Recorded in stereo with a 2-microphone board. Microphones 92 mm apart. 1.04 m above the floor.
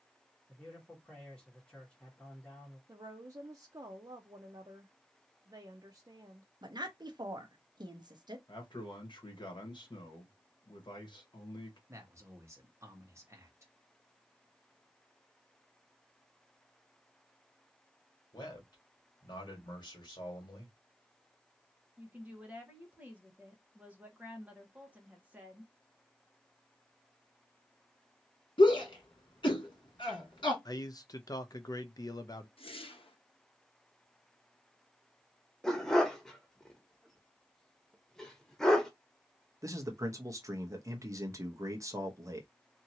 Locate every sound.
0.5 s a man speaking: 10° left (ahead or behind), 1.5 m
2.9 s a woman speaking: 40° right (ahead or behind), 0.5 m
6.6 s a woman speaking: 50° right (ahead or behind), 0.8 m
8.5 s a man speaking: 55° left (ahead or behind), 1.1 m
11.9 s a man speaking: 30° right (ahead or behind), 1.1 m
18.3 s a man speaking: 50° left (ahead or behind), 1.6 m
22.0 s a woman speaking: 15° right (ahead or behind), 1.2 m
28.6 s a shout: 60° left (ahead or behind), 1.7 m
30.6 s a man speaking: 40° left (ahead or behind), 0.5 m
32.6 s a whoosh: 80° left, 0.6 m
35.6 s a dog barking: 5° left (ahead or behind), 0.7 m
39.6 s a man speaking: 35° right (ahead or behind), 0.8 m